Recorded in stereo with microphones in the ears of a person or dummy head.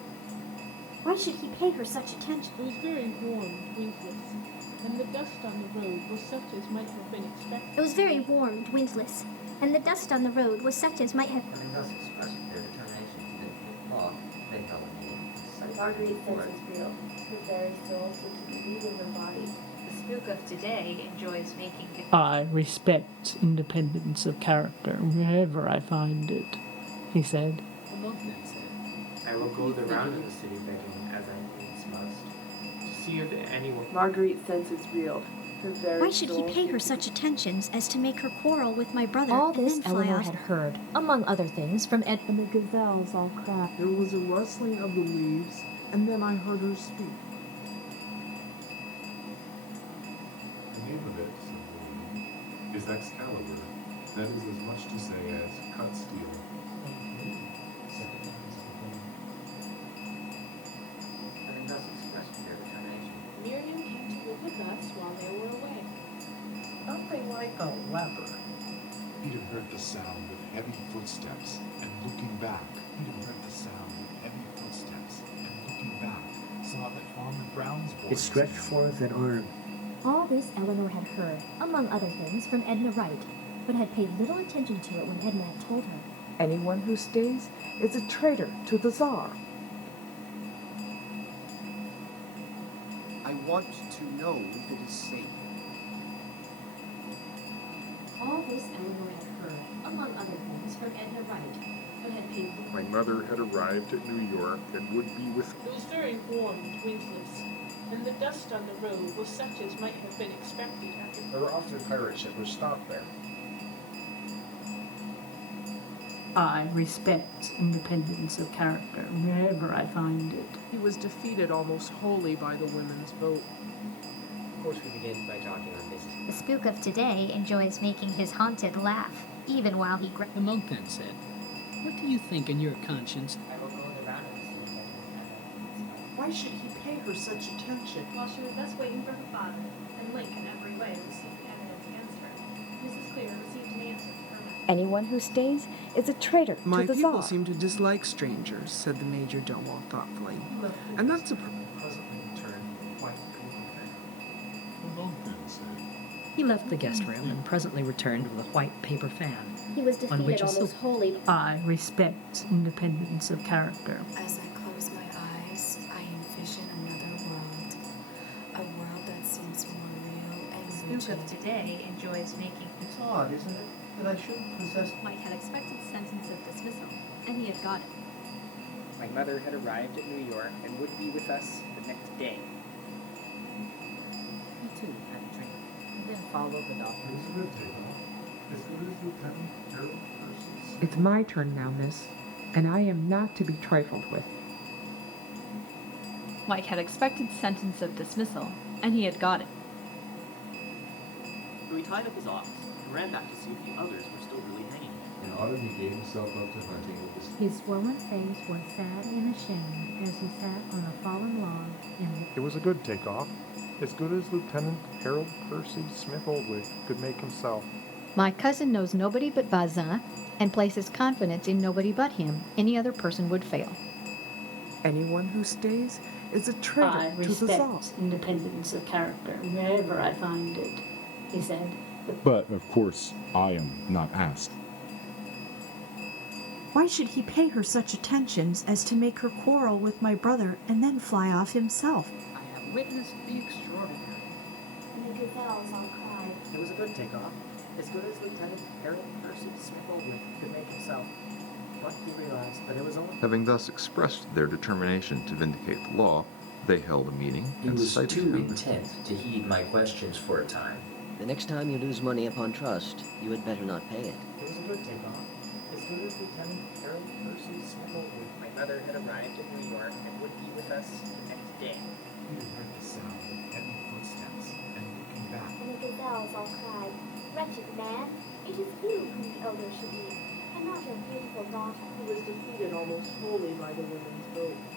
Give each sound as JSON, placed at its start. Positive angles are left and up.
{"t": 1.1, "sound": "a woman speaking", "side_deg": -15, "distance_m": 3.5}
{"t": 2.6, "sound": "a woman speaking", "side_deg": -35, "distance_m": 1.3}
{"t": 7.8, "sound": "a woman speaking", "side_deg": 55, "distance_m": 1.4}
{"t": 11.5, "sound": "a man speaking", "side_deg": -70, "distance_m": 8.5}
{"t": 15.7, "sound": "a woman speaking", "side_deg": -40, "distance_m": 7.5}
{"t": 19.9, "sound": "a woman speaking", "side_deg": 10, "distance_m": 4.5}
{"t": 22.1, "sound": "a woman speaking", "side_deg": -30, "distance_m": 0.8}
{"t": 27.9, "sound": "a man speaking", "side_deg": 40, "distance_m": 2.5}
{"t": 29.2, "sound": "a man speaking", "side_deg": -50, "distance_m": 8.5}
{"t": 33.9, "sound": "a woman speaking", "side_deg": 5, "distance_m": 2.5}
{"t": 36.0, "sound": "a woman speaking", "side_deg": 50, "distance_m": 1.0}
{"t": 39.3, "sound": "a woman speaking", "side_deg": -20, "distance_m": 1.0}
{"t": 42.3, "sound": "a woman speaking", "side_deg": -55, "distance_m": 0.6}
{"t": 43.8, "sound": "a woman speaking", "side_deg": 50, "distance_m": 1.1}
{"t": 50.7, "sound": "a man speaking", "side_deg": -60, "distance_m": 9.0}
{"t": 56.8, "sound": "a woman speaking", "side_deg": -20, "distance_m": 5.0}
{"t": 61.5, "sound": "a man speaking", "side_deg": -65, "distance_m": 8.5}
{"t": 63.4, "sound": "a woman speaking", "side_deg": 30, "distance_m": 4.5}
{"t": 66.9, "sound": "a woman speaking", "side_deg": -10, "distance_m": 5.5}
{"t": 69.2, "sound": "a man speaking", "side_deg": 30, "distance_m": 3.5}
{"t": 73.0, "sound": "a man speaking", "side_deg": 30, "distance_m": 5.0}
{"t": 78.1, "sound": "a man speaking", "side_deg": -60, "distance_m": 1.7}
{"t": 80.0, "sound": "a woman speaking", "side_deg": -55, "distance_m": 1.2}
{"t": 86.4, "sound": "a woman speaking", "side_deg": 15, "distance_m": 1.5}
{"t": 93.2, "sound": "a man speaking", "side_deg": -85, "distance_m": 1.5}
{"t": 98.2, "sound": "a woman speaking", "side_deg": -40, "distance_m": 9.0}
{"t": 102.7, "sound": "a man speaking", "side_deg": 80, "distance_m": 1.1}
{"t": 105.7, "sound": "a woman speaking", "side_deg": -35, "distance_m": 5.5}
{"t": 111.3, "sound": "a man speaking", "side_deg": -35, "distance_m": 7.0}
{"t": 116.3, "sound": "a woman speaking", "side_deg": 85, "distance_m": 2.5}
{"t": 120.7, "sound": "a woman speaking", "side_deg": 75, "distance_m": 0.7}
{"t": 124.6, "sound": "a man speaking", "side_deg": 10, "distance_m": 5.0}
{"t": 126.3, "sound": "a woman speaking", "side_deg": 80, "distance_m": 0.8}
{"t": 130.3, "sound": "a man speaking", "side_deg": 45, "distance_m": 1.1}
{"t": 133.5, "sound": "a man speaking", "side_deg": -30, "distance_m": 9.0}
{"t": 136.2, "sound": "a woman speaking", "side_deg": -65, "distance_m": 4.0}
{"t": 138.1, "sound": "a woman speaking", "side_deg": -45, "distance_m": 7.0}
{"t": 144.7, "sound": "a woman speaking", "side_deg": 25, "distance_m": 0.6}
{"t": 146.7, "sound": "a woman speaking", "side_deg": -65, "distance_m": 0.7}
{"t": 150.5, "sound": "a man speaking", "side_deg": -60, "distance_m": 7.0}
{"t": 154.8, "sound": "a man speaking", "side_deg": 15, "distance_m": 1.5}
{"t": 156.4, "sound": "a man speaking", "side_deg": 45, "distance_m": 1.0}
{"t": 159.8, "sound": "a woman speaking", "side_deg": 45, "distance_m": 2.5}
{"t": 161.3, "sound": "a woman speaking", "side_deg": -75, "distance_m": 1.0}
{"t": 164.2, "sound": "a woman speaking", "side_deg": 55, "distance_m": 4.0}
{"t": 170.7, "sound": "a woman speaking", "side_deg": -55, "distance_m": 2.5}
{"t": 172.8, "sound": "a man speaking", "side_deg": -45, "distance_m": 7.5}
{"t": 175.0, "sound": "a woman speaking", "side_deg": 60, "distance_m": 2.5}
{"t": 179.0, "sound": "a man speaking", "side_deg": 45, "distance_m": 2.0}
{"t": 184.6, "sound": "a man speaking", "side_deg": -50, "distance_m": 1.8}
{"t": 187.0, "sound": "a man speaking", "side_deg": -70, "distance_m": 9.5}
{"t": 190.8, "sound": "a woman speaking", "side_deg": -60, "distance_m": 0.8}
{"t": 196.5, "sound": "a woman speaking", "side_deg": 5, "distance_m": 1.6}
{"t": 201.7, "sound": "a man speaking", "side_deg": 75, "distance_m": 3.0}
{"t": 205.2, "sound": "a man speaking", "side_deg": -40, "distance_m": 8.0}
{"t": 207.4, "sound": "a woman speaking", "side_deg": -60, "distance_m": 1.0}
{"t": 212.4, "sound": "a man speaking", "side_deg": 5, "distance_m": 0.9}
{"t": 218.2, "sound": "a woman speaking", "side_deg": 0, "distance_m": 1.0}
{"t": 224.8, "sound": "a woman speaking", "side_deg": -50, "distance_m": 0.6}
{"t": 226.8, "sound": "a woman speaking", "side_deg": -25, "distance_m": 4.0}
{"t": 232.2, "sound": "a man speaking", "side_deg": 25, "distance_m": 0.6}
{"t": 236.8, "sound": "a woman speaking", "side_deg": -55, "distance_m": 0.7}
{"t": 242.3, "sound": "a man speaking", "side_deg": 60, "distance_m": 2.5}
{"t": 244.9, "sound": "a woman speaking", "side_deg": -45, "distance_m": 9.5}
{"t": 246.5, "sound": "a man speaking", "side_deg": 80, "distance_m": 3.5}
{"t": 253.2, "sound": "a man speaking", "side_deg": 70, "distance_m": 0.6}
{"t": 257.6, "sound": "a man speaking", "side_deg": -70, "distance_m": 6.5}
{"t": 261.2, "sound": "a man speaking", "side_deg": -5, "distance_m": 0.8}
{"t": 264.4, "sound": "a man speaking", "side_deg": -35, "distance_m": 6.0}
{"t": 268.4, "sound": "a man speaking", "side_deg": 60, "distance_m": 6.0}
{"t": 272.3, "sound": "a man speaking", "side_deg": -15, "distance_m": 4.5}
{"t": 275.6, "sound": "a woman speaking", "side_deg": 10, "distance_m": 5.5}
{"t": 282.0, "sound": "a woman speaking", "side_deg": 5, "distance_m": 3.5}